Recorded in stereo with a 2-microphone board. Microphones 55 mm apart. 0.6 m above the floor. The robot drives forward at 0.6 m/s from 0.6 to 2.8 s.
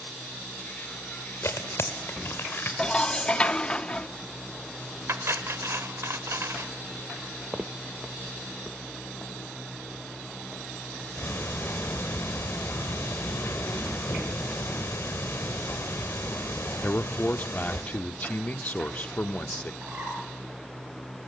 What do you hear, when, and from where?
1.4 s tearing paper: 60° left (ahead or behind), 2.0 m; by 2.7 s 45° left (ahead or behind), 2.5 m
2.8 s dishes clattering: 20° left (ahead or behind), 0.6 m
5.1 s cutlery clinking: 60° right (ahead or behind), 1.1 m
7.5 s footsteps: 30° right (ahead or behind), 0.7 m; by 11.1 s 5° right (ahead or behind), 3.5 m
11.2 s ticking: 50° left (ahead or behind), 3 m
16.8 s a man speaking: 30° left (ahead or behind), 1.2 m
19.8 s a bird: 40° right (ahead or behind), 5.5 m